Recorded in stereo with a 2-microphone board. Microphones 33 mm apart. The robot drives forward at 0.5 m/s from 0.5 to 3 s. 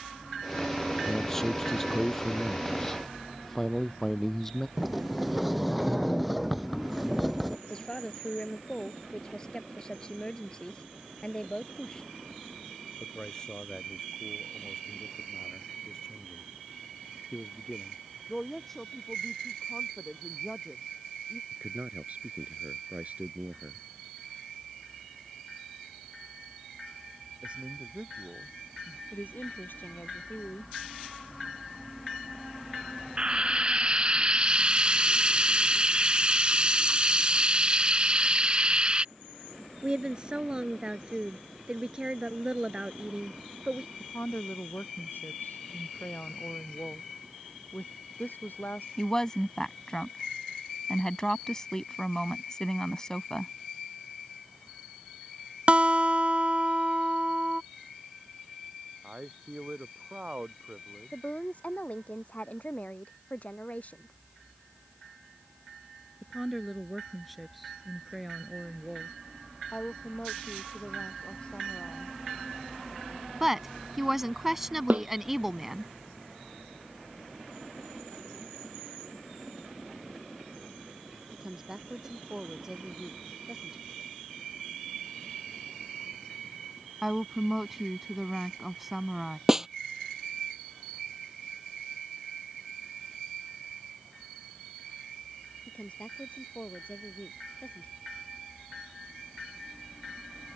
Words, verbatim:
and shapes the story for me, finally finding his mentor. His father threw him a pole, which was kept for such emergencies, and they both pushed. But Bryce saw that his cool, almost indifferent manner was changing. He was beginning. Nor yet shall people be too confident in judging. He could not help speaking to her. Bryce stood near her. As an individual, it is interesting as a theory. We had been so long without food that we cared but little about eating, but we pondered little workmanship in crayon or in wool. With this was last... He was, in fact, drunk, and had dropped asleep for a moment, sitting on the sofa. I feel it a proud privilege. The Boones and the Lincolns had intermarried for generations. To ponder little workmanships in crayon or in wool. I will promote you to the rank of samurai. But he was unquestionably an able man. He comes backwards and forwards every week, doesn't he? I will promote you to the rank of samurai. He comes backwards and forwards every week, doesn't he?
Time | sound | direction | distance
1.1 | a man speaking | 15° left (ahead or behind) | ?
4.8 | a sliding door | 5° right (ahead or behind) | ?
7.7 | a woman speaking | 25° left (ahead or behind) | ?
13.0 | a man speaking | 25° left (ahead or behind) | ?
18.3 | a woman speaking | 10° left (ahead or behind) | ?
21.5 | a man speaking | 50° right (ahead or behind) | ?
27.4 | a man speaking | 35° right (ahead or behind) | ?
29.1 | a woman speaking | 75° left (ahead or behind) | ?
33.2 | frying | 30° right (ahead or behind) | ?
39.8 | a woman speaking | 30° right (ahead or behind) | ?
44.0 | a woman speaking | 70° left (ahead or behind) | ?
49.0 | a woman speaking | 20° left (ahead or behind) | ?
55.7 | a guitar | 40° right (ahead or behind) | ?
59.0 | a man speaking | 35° right (ahead or behind) | ?
61.1 | a woman speaking | 45° left (ahead or behind) | ?
66.2 | a woman speaking | centre (ahead or behind) | ?
69.7 | a woman speaking | 30° left (ahead or behind) | ?
73.4 | a woman speaking | 10° right (ahead or behind) | ?
74.9 | a snare drum | 50° right (ahead or behind) | ?
81.3 | a woman speaking | 20° right (ahead or behind) | ?
87.0 | a woman speaking | 5° right (ahead or behind) | ?
89.5 | a snare drum | 15° right (ahead or behind) | ?
95.7 | a woman speaking | 45° left (ahead or behind) | ?